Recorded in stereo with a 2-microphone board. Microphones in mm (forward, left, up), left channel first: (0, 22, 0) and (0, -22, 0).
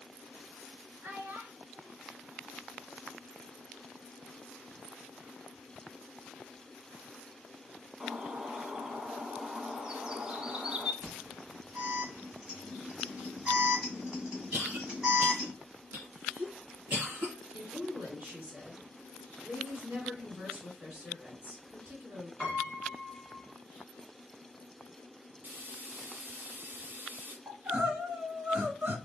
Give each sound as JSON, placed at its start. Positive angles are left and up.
{"t": 1.0, "sound": "a child speaking", "side_deg": -60, "distance_m": 1.1}
{"t": 8.0, "sound": "a bird", "side_deg": -15, "distance_m": 0.7}
{"t": 11.0, "sound": "an alarm", "side_deg": -20, "distance_m": 2.5}
{"t": 14.5, "sound": "a cough", "side_deg": -50, "distance_m": 1.6}
{"t": 17.5, "sound": "a woman speaking", "side_deg": -35, "distance_m": 2.0}
{"t": 22.4, "sound": "a piano", "side_deg": 0, "distance_m": 1.6}
{"t": 25.4, "sound": "frying", "side_deg": -40, "distance_m": 1.0}
{"t": 27.5, "sound": "crying", "side_deg": -40, "distance_m": 1.0}